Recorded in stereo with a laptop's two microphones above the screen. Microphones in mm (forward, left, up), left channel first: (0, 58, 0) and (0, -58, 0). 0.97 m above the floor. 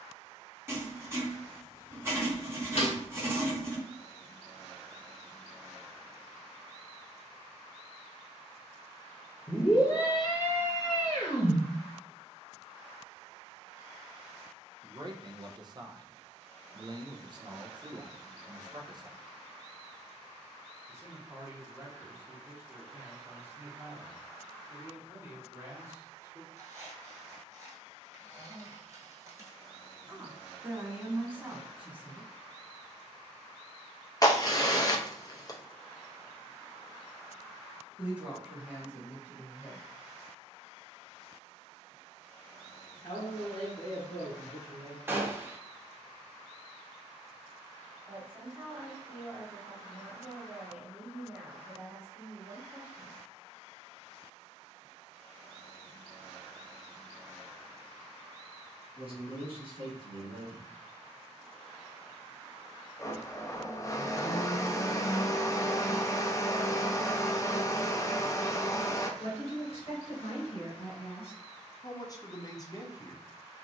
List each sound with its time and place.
0.7 s writing: 20° right (ahead or behind), 1.2 m
2.8 s a snare drum: 60° left (ahead or behind), 0.7 m
9.5 s a scream: 30° left (ahead or behind), 0.9 m
14.8 s a man speaking: 35° right (ahead or behind), 0.5 m
20.9 s a man speaking: 20° right (ahead or behind), 0.9 m
26.5 s a squeak: 25° right (ahead or behind), 1.1 m
30.1 s a woman speaking: 15° right (ahead or behind), 1.7 m
34.2 s a crack: 30° left (ahead or behind), 0.6 m
38.0 s a woman speaking: 15° right (ahead or behind), 1.7 m
43.0 s a man speaking: 35° left (ahead or behind), 0.9 m
45.1 s a gunshot: 15° right (ahead or behind), 0.6 m
48.1 s a woman speaking: 15° right (ahead or behind), 1.6 m
59.0 s a man speaking: 45° right (ahead or behind), 1.5 m
63.0 s a blender: 25° left (ahead or behind), 0.5 m
69.2 s a woman speaking: 55° left (ahead or behind), 1.5 m
71.8 s a man speaking: 30° left (ahead or behind), 0.6 m